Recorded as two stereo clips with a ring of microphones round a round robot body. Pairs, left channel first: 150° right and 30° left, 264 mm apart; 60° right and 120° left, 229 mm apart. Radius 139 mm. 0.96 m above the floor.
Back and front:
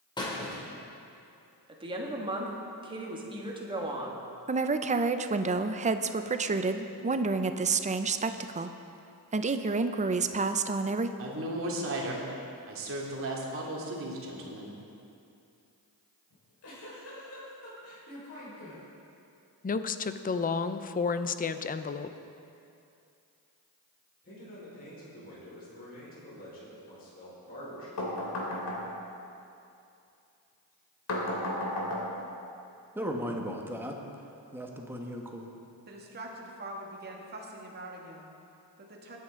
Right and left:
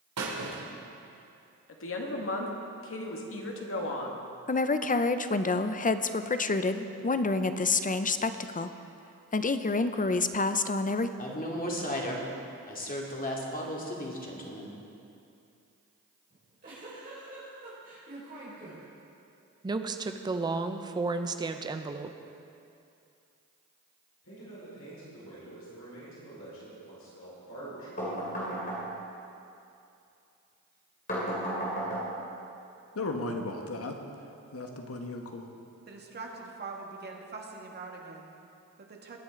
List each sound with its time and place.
0.2 s a squeak: 135° left, 2 m
1.7 s a woman speaking: 40° right, 1.8 m
4.5 s a woman speaking: 20° right, 0.6 m
11.2 s a woman speaking: 10° right, 2.5 m
16.3 s a giggle: straight behind, 4.5 m
19.6 s a woman speaking: straight behind, 0.6 m
24.2 s a man speaking: 95° right, 4.5 m
28.0 s knocking: 120° right, 2.5 m
33.0 s a man speaking: 50° right, 1.3 m
35.9 s a woman speaking: 80° left, 1.9 m